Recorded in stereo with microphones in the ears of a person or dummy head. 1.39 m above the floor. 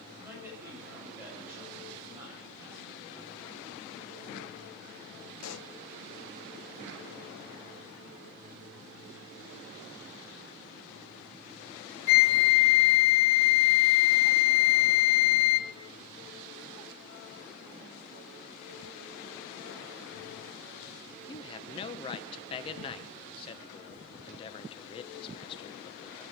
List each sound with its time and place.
0.2 s a man speaking: 10° right (ahead or behind), 7.5 m
5.4 s a pop: 75° left (ahead or behind), 0.6 m
12.1 s a flute: 70° left (ahead or behind), 0.7 m
21.3 s a man speaking: 30° left (ahead or behind), 1.1 m